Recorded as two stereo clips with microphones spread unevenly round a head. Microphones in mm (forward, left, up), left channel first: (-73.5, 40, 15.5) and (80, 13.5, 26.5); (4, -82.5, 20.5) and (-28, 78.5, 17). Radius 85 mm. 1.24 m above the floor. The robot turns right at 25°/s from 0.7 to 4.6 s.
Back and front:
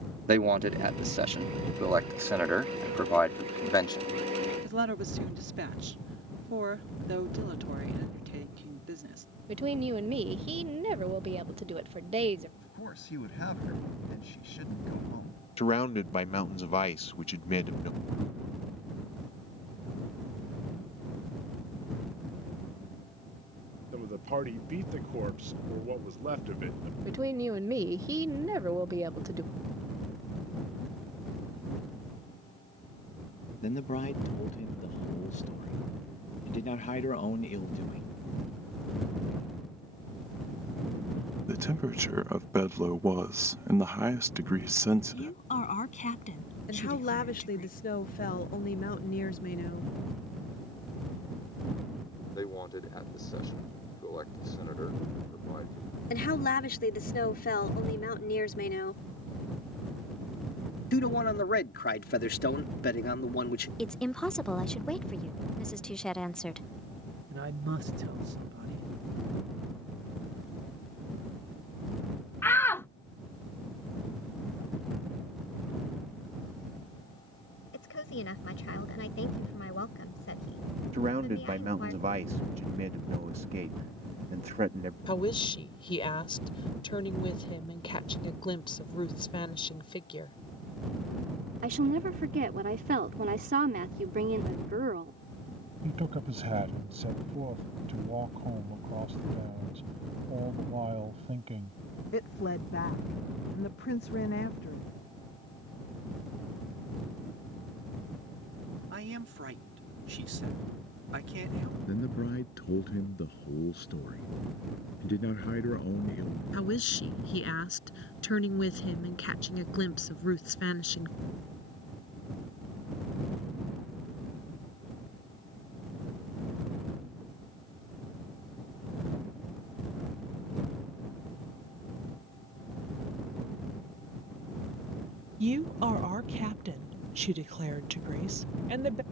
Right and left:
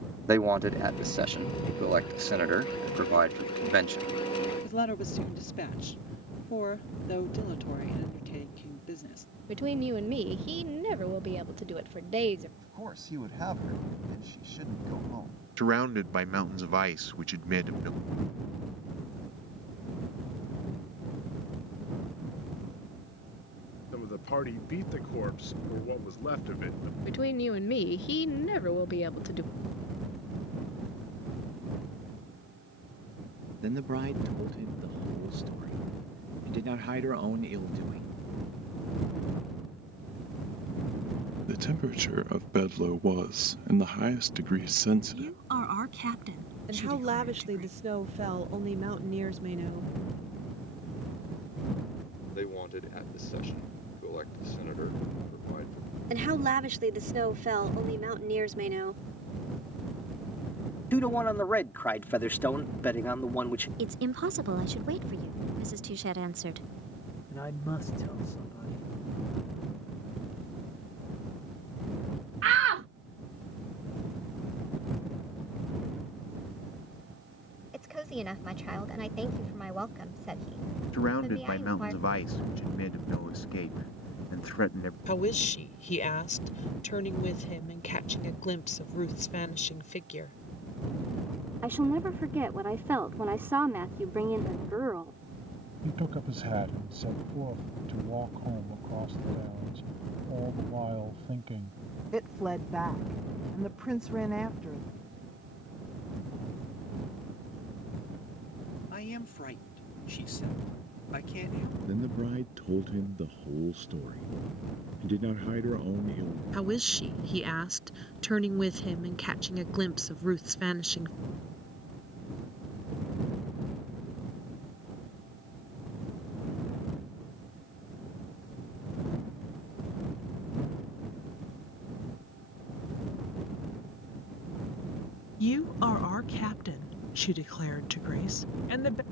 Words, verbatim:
They wanted at this session to elect a senator and provide for the convention. His letter was soon dispatched, for, though dilatory in undertaking business, between you and me, he never will be able to do it for days. Of course he would have her, and she shouldn't go home. Surrounded by mountains of ice which admit of no... Some of the party beat the corpse, or what was left of it. Between you and me, he never will be able to do... Then the bride told him the whole story, and did not hide her own ill-doing. The temperature of Bedloe was, in the highest degree, sensitive. You are our captain. And how lavishly the snow fell, only mountaineers may know. They wanted at this session to elect a senator and provide for... And how lavishly the snow fell, only mountaineers may know. Two to one on the red, cried Featherstone, betting on the one which... It's impossible I should wait for you, Missus Touchette answered. And I must tell someone. Ah! It's cozy enough, my child, and I thank you for my welcome, said he. Surrounded by mountains of ice which admit of no escape, and threatened every... How is she? He asked, turning with him and catching a glimpse of Ruth's vanishing figure. I shall never forget what I felt when I saw Matthew bring in a girl. He took up his hat and set forth to walk home across the downs, all the while thinking. It fled back, and the prince ran after it. I am frightened, she said. I can't help it. Then the bride told him the whole story, and did not hide her own ill. How is she? He asked, turning with him and catching a glimpse of Ruth's vanishing. You are our captain, she declared to Grace, and the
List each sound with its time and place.
0.3 s a man speaking: 25° left; by 4.2 s 115° left
4.6 s a woman speaking: 35° right
9.5 s a woman speaking: 45° left
12.6 s a man speaking: 170° left
15.6 s a man speaking: 115° left
23.9 s a man speaking: 60° right
27.1 s a woman speaking: 85° right
33.6 s a man speaking: 125° left
41.5 s a man speaking: 65° left
45.1 s a woman speaking: 125° left
46.7 s a woman speaking: 145° left
52.3 s a man speaking: 120° right
56.1 s a woman speaking: 145° left
60.9 s a man speaking: 160° right
63.8 s a woman speaking: 85° left
67.3 s a man speaking: 5° right
72.4 s a shout: 95° left
77.7 s a woman speaking: 170° right
80.9 s a man speaking: 65° right
85.1 s a woman speaking: 125° right
91.6 s a woman speaking: 20° left
95.8 s a man speaking: 40° left
102.1 s a woman speaking: 175° right
108.9 s a man speaking: 35° right
111.9 s a man speaking: 150° left
116.5 s a woman speaking: 170° right
135.4 s a woman speaking: 65° right